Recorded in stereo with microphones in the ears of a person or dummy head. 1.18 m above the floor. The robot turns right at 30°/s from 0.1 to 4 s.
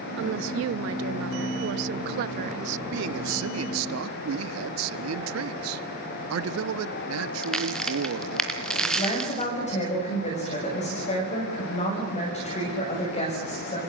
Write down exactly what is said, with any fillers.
Unless you, my dear mother, who are so clever and so... Being of simian stock, we had simian traits. Our development naturally bore with... A glance about the table convinced her that Missus Fairford could not have meant to treat her other guests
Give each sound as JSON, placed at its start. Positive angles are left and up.
{"t": 0.2, "sound": "a woman speaking", "azimuth_deg": -110, "distance_m": 0.5}
{"t": 2.9, "sound": "a man speaking", "azimuth_deg": -115, "distance_m": 1.6}
{"t": 7.4, "sound": "a crack", "side_deg": 10, "distance_m": 3.0}
{"t": 8.8, "sound": "a woman speaking", "side_deg": 25, "distance_m": 6.5}